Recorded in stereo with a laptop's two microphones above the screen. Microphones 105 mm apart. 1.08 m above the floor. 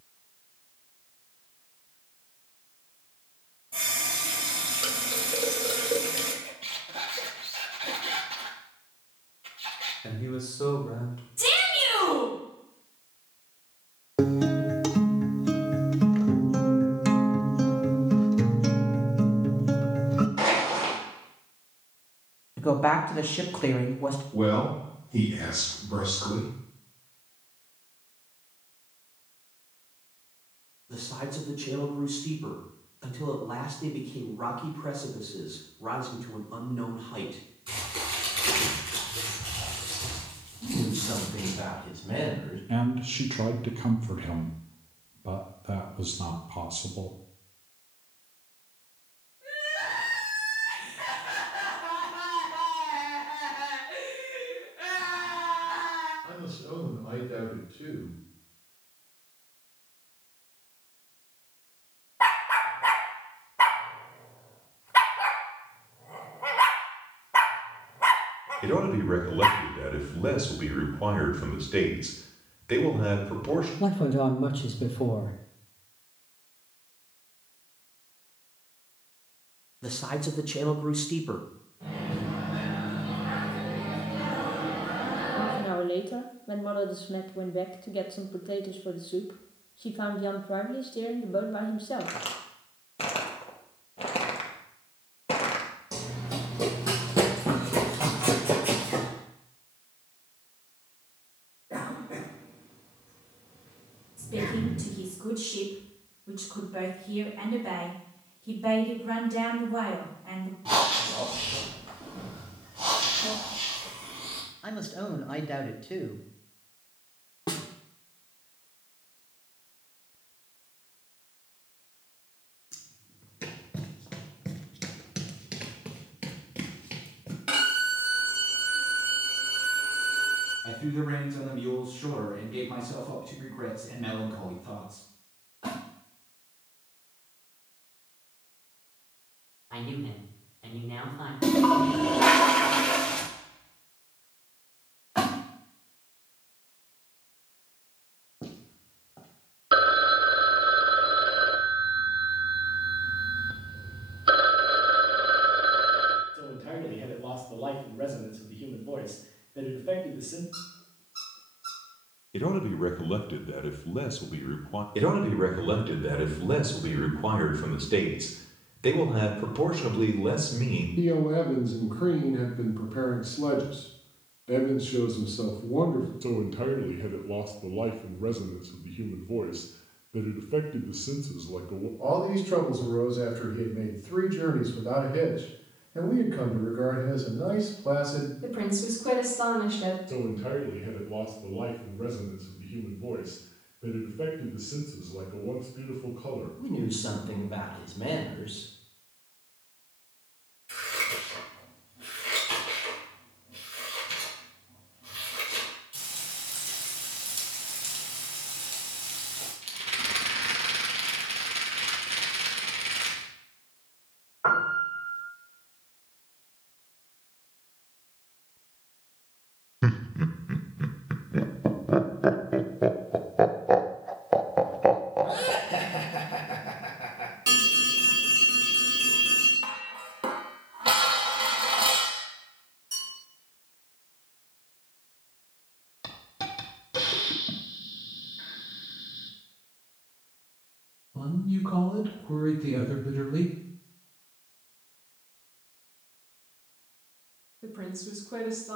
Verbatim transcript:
And he was so round. Damn you! To go back to the ship clearing was... Well, he asked brusquely. The sides of the channel grew steeper, until at last they became rocky precipices, rising to an unknown height. He knew something about his manners. And she tried to comfort him, but that was not possible. I must own I doubted too. It ought to be recollected that if less will be required from the states, they will have proportion. Life went on much as before. The sides of the channel grew steeper. Half an hour later, when Mother de Smet went back to get some potatoes for the soup, she found Jan proudly steering the boat by himself. Speaking to his good ship, which could both hear and obey, he bade it run down the whale and the... I must own I doubted too. I threw the reins on the mule's shoulder and gave myself up to regrets and melancholy thoughts. I knew him, and you now find... So entirely had it lost the life and resonance of the human voice that it affected the sim... It ought to be recollected that if less will be required... It ought to be recollected that if less will be required from the states, they will have proportionably less mean... P O Evans and Crean had been preparing sledges. Evans shows himself wonderful. So entirely had it lost the life and resonance of the human voice that it affected the senses like a... All these troubles arose after he had made three journeys without a hitch, and we had come to regard him as a nice, placid... The prince was quite astonished at... So entirely had it lost the life and resonance of the human voice that it affected the senses like a once beautiful color. We knew something about his manners. Fun, you call it? Queried the other bitterly. The prince was quite astonished.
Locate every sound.
3.7 s a running tap: 55° right (ahead or behind), 1.4 m
6.4 s a squeak: 70° right (ahead or behind), 0.8 m
10.0 s a man speaking: 35° left (ahead or behind), 1.2 m
11.4 s a shout: 25° right (ahead or behind), 3.5 m
14.2 s a guitar: centre (ahead or behind), 0.5 m
20.4 s crushing: 45° right (ahead or behind), 2.5 m
22.6 s a woman speaking: 20° left (ahead or behind), 1.1 m
24.3 s a man speaking: 40° right (ahead or behind), 1.8 m
30.9 s a man speaking: 30° right (ahead or behind), 2.5 m
37.7 s a crack: 50° right (ahead or behind), 4 m
40.6 s a woman speaking: 60° right (ahead or behind), 3 m
42.7 s a man speaking: 75° right (ahead or behind), 0.5 m
49.4 s crying: 25° right (ahead or behind), 2.5 m
56.2 s a man speaking: 70° right (ahead or behind), 1.9 m
62.2 s a dog barking: 25° left (ahead or behind), 1.0 m
68.6 s a man speaking: 10° right (ahead or behind), 1.8 m
73.8 s a man speaking: 65° left (ahead or behind), 0.9 m
79.8 s a man speaking: 5° left (ahead or behind), 0.6 m
81.8 s a microwave: 30° right (ahead or behind), 4 m
85.4 s a woman speaking: 50° left (ahead or behind), 0.9 m
92.0 s a crack: 80° left, 0.9 m
95.9 s running footsteps: 35° right (ahead or behind), 2.5 m; by 99.1 s 10° right (ahead or behind), 1.2 m
101.7 s a cough: 50° right (ahead or behind), 2 m
104.2 s a woman speaking: 35° right (ahead or behind), 1.9 m
110.7 s breathing: 50° right (ahead or behind), 3 m
114.6 s a man speaking: 10° left (ahead or behind), 1.2 m
117.5 s a snare drum: 40° left (ahead or behind), 0.8 m
122.7 s footsteps: 25° left (ahead or behind), 1.3 m; by 127.4 s 20° right (ahead or behind), 1.9 m
127.5 s a violin: 10° right (ahead or behind), 1.4 m
130.6 s a man speaking: 5° right (ahead or behind), 2.5 m
135.6 s a splash: 50° right (ahead or behind), 3 m
139.7 s a man speaking: 25° right (ahead or behind), 3.5 m
141.4 s a toilet flushing: 10° left (ahead or behind), 0.5 m
145.2 s a splash: centre (ahead or behind), 1.8 m
148.4 s footsteps: 15° left (ahead or behind), 1.8 m
149.7 s a phone ringing: 50° right (ahead or behind), 0.5 m
156.3 s a man speaking: 20° right (ahead or behind), 1.9 m
160.5 s a squeak: 65° right (ahead or behind), 2.5 m
162.3 s a man speaking: 75° left (ahead or behind), 0.7 m
164.9 s a man speaking: 60° right (ahead or behind), 1.4 m
171.0 s a man speaking: 70° left (ahead or behind), 1.2 m
176.2 s a man speaking: 65° right (ahead or behind), 0.7 m
182.0 s a man speaking: 40° right (ahead or behind), 1.9 m
188.4 s a woman speaking: 65° right (ahead or behind), 2.5 m
190.1 s a man speaking: 45° right (ahead or behind), 4 m
196.6 s a woman speaking: 70° left (ahead or behind), 1.4 m
200.7 s scissors: 65° right (ahead or behind), 3 m
205.9 s frying: 60° right (ahead or behind), 2.5 m
209.6 s a rattle: 85° right, 0.9 m
214.4 s a piano: 45° right (ahead or behind), 3.5 m
219.8 s laughter: centre (ahead or behind), 0.6 m
225.2 s laughter: 70° left (ahead or behind), 1.1 m
227.5 s an alarm: 40° right (ahead or behind), 1.9 m
229.6 s dishes clattering: 55° right (ahead or behind), 0.6 m
232.9 s a bell: 40° right (ahead or behind), 2.5 m
236.0 s a hiss: 35° left (ahead or behind), 1.0 m
241.1 s a woman speaking: 25° right (ahead or behind), 4 m
247.6 s a woman speaking: 25° right (ahead or behind), 1.3 m